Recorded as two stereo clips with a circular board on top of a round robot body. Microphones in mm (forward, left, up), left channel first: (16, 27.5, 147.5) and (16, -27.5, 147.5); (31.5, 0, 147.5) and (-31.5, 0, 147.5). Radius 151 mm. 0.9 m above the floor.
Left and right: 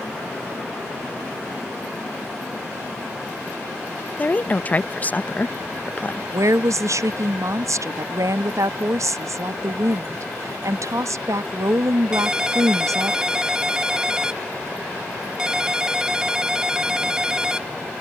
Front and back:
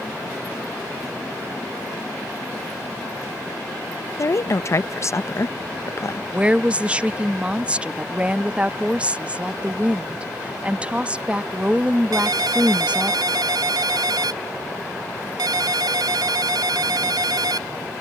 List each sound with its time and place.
4.2 s a woman speaking: 35° left
6.3 s a woman speaking: 105° right
12.1 s a ringtone: 165° right